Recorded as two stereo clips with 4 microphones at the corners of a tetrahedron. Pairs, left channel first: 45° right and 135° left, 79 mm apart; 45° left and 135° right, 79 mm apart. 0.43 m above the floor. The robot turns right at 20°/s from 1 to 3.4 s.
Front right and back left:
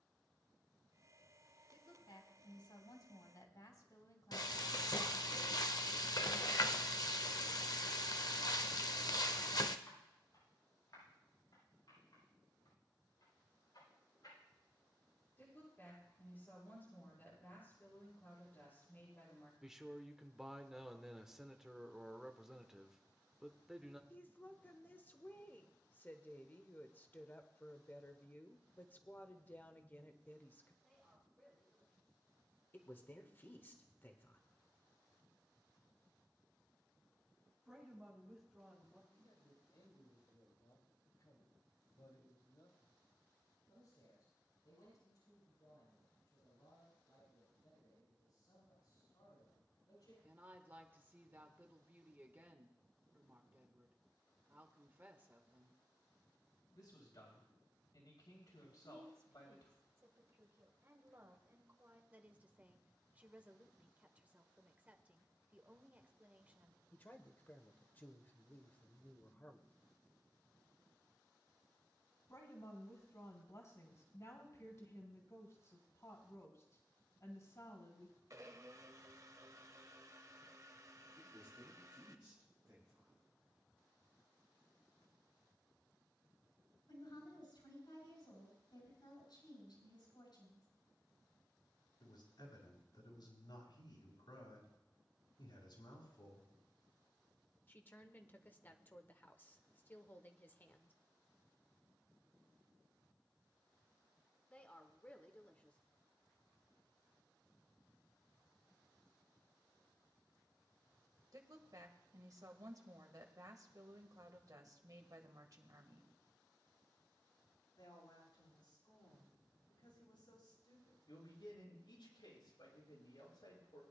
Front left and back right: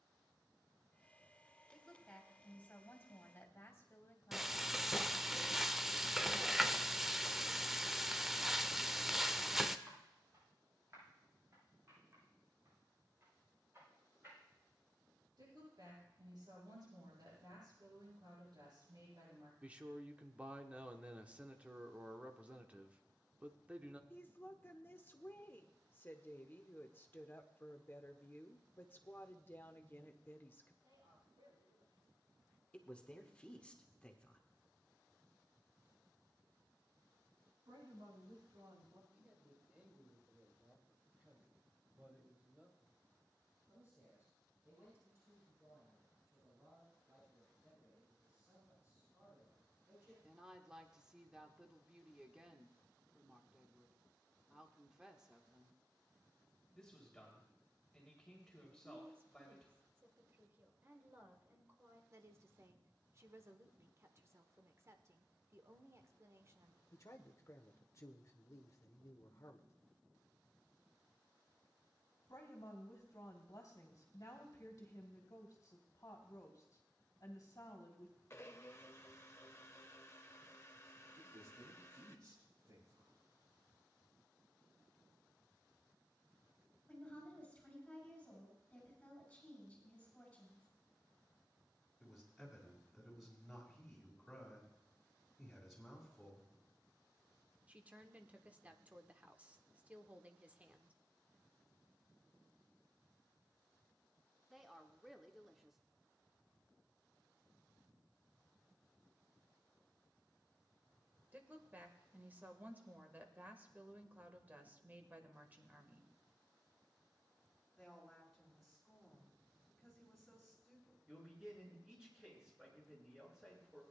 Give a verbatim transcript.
We looked back and we saw once more that vast billowing cloud of smoke rising from the east. Dick looked back and he saw once more that vast billowing cloud of dust made by the market. Be sure you can buy now and then a senator or a representative, but they do not. He's looking this way, said Davy, who had stood up for a better view, but squatted down again at Betty's. They are really good. It was their feast, they thought. Right among withdrawn monkeys. He had been angry with the old doctor for coming, but it was nothing. Upstairs, they went into the drawing room to the large library decorated with a somewhat startling picture. And I'd like to see that little beauty again, remarked Edward. I'll confess, Evelyn. This was done, and he came to himself yes, by the time. Said Petruchio, and love and quiet. That is to say, she resolutely kept herself from accepting the only explanation. He tried the experiment of chewing some leaves and knew were harmless. Right among withdrawn blessings now appeared to him the ghosts of pot roasts and the salad with. It was their feast, they thought. When Muhammad was twenty-five years old, there befell a change in his fortunes. It was evident that it was not he who cried. He had his mouth full. She turned and took a step toward the house, still holding his hand. They are really delicious. Dick looked back and he saw once more that vast billowing cloud of dust made by the marching army. They all laughed him to scorn because he was so stupid. You'll begin in each case by giving the outside port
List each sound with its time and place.
1.7 s a woman speaking: 45° right, 2.5 m; by 5.3 s 10° right, 2.5 m
4.3 s frying: 50° right, 0.6 m
9.9 s footsteps: 90° right, 6.5 m; by 14.4 s 75° right, 12 m
15.4 s a woman speaking: 110° right, 7 m
19.6 s a man speaking: 155° right, 0.8 m
24.1 s a woman speaking: straight ahead, 0.9 m
30.8 s a woman speaking: 130° right, 6.5 m
32.7 s a woman speaking: 15° right, 1.1 m
37.6 s a woman speaking: 140° right, 5.5 m
39.1 s a man speaking: 65° right, 3 m
43.7 s a man speaking: 75° right, 6.5 m
50.2 s a woman speaking: 155° left, 1.1 m
56.7 s a man speaking: 35° right, 2.5 m
58.7 s a woman speaking: 175° left, 1.8 m
62.1 s a woman speaking: 165° right, 1.0 m
66.9 s a man speaking: 15° left, 1.0 m
72.3 s a woman speaking: 5° right, 2.5 m
78.3 s a blender: 95° left, 0.8 m
81.2 s a woman speaking: 150° right, 4.5 m
86.9 s a woman speaking: 35° right, 5 m
92.0 s a man speaking: 45° right, 5 m
97.7 s a woman speaking: 80° right, 0.9 m
104.5 s a woman speaking: 55° right, 0.7 m
111.3 s a woman speaking: 160° left, 1.5 m
117.8 s a woman speaking: 45° right, 5.5 m
121.1 s a man speaking: 55° right, 5.5 m